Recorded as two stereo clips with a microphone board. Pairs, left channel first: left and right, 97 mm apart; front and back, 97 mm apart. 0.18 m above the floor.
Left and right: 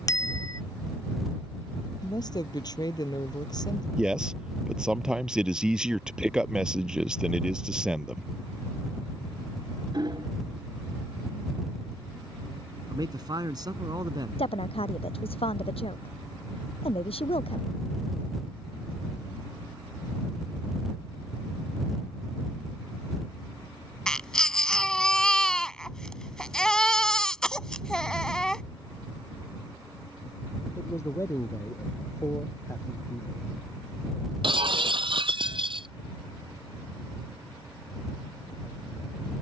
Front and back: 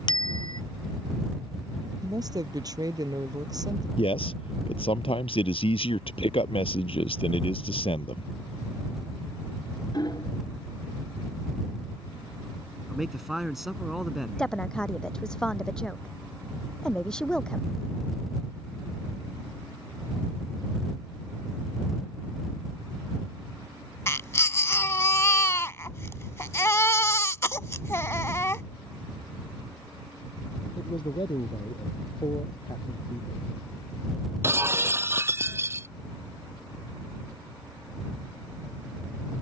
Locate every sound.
0.1 s a bicycle bell: 40° left
2.0 s a woman speaking: 135° left
4.0 s a man speaking: 10° right
9.9 s hammering: 45° right
12.9 s a man speaking: 95° right
14.4 s a woman speaking: 80° left
24.1 s a baby crying: 15° left
30.8 s a man speaking: 30° left
34.4 s breaking glass: 115° right